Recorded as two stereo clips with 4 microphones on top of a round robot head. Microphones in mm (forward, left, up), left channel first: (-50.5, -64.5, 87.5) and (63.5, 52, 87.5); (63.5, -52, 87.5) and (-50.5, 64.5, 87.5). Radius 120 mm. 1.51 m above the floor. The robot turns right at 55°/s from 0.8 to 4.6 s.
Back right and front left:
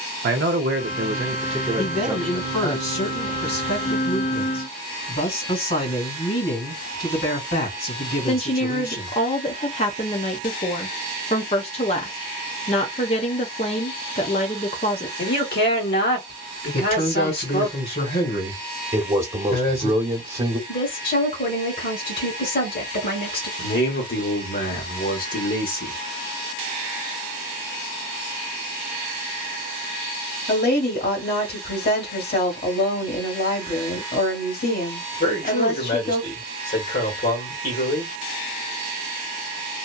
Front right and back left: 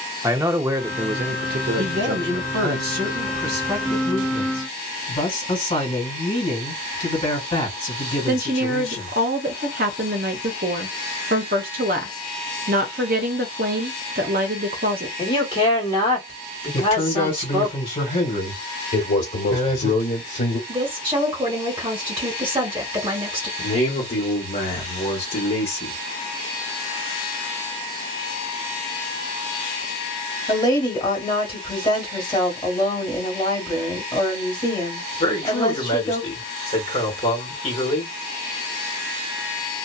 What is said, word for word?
I am not aware that there was any particular He then conjunction of inferred planets. certain prospective movements, thus assigning meaning to the bare facts of the given Then she narrated situation. all that had happened the night before, from first to last, not forgetting the flame that lighted the closet. And you care not, It because turned out to be spoke. from Sir Henry. It was the most As brilliant single... This shall accordingly constitute the subject of my next... The name of the old man was De Lacy. A lady ought not to present herself alone in a library or a museum. Very true, Your Majesty, said Colonel Plum eagerly.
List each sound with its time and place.
0.2 s a man speaking: 60° left, 0.7 m; by 2.8 s 170° left, 0.7 m
1.8 s a man speaking: 110° left, 1.8 m; by 9.2 s 95° right, 1.8 m
8.3 s a woman speaking: 170° left, 0.6 m
15.2 s a man speaking: 110° right, 1.4 m
16.7 s a man speaking: 100° right, 1.7 m
18.9 s a man speaking: 10° right, 1.1 m
20.7 s a woman speaking: 165° right, 1.2 m
23.6 s a man speaking: 100° right, 1.2 m
30.5 s a woman speaking: 110° right, 1.5 m
35.2 s a man speaking: 95° right, 1.5 m